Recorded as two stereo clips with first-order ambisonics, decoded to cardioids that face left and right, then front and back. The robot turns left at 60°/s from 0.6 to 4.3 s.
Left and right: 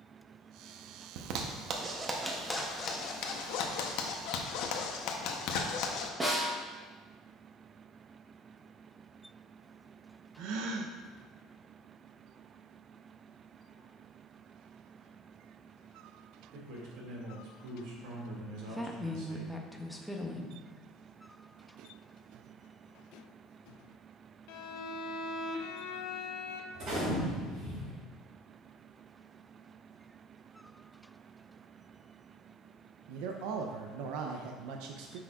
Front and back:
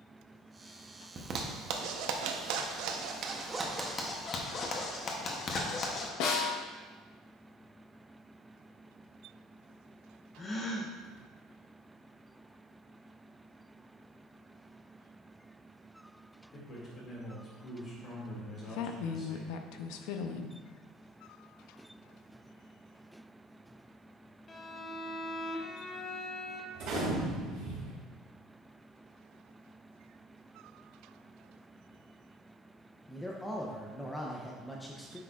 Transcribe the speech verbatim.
Fat Man went back to his fiddling. Neither Oliver nor I had much experience.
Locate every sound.
1.2 s a zipper: 110° right, 0.8 m; by 6.1 s 60° left, 0.8 m
6.2 s a snare drum: 10° right, 1.1 m
10.4 s a gasp: 70° right, 0.7 m
16.5 s a man speaking: 60° right, 2.5 m
18.7 s a woman speaking: straight ahead, 0.6 m
24.5 s a violin: 75° left, 0.7 m
26.7 s a gunshot: 140° right, 3 m
33.1 s a man speaking: 80° right, 0.6 m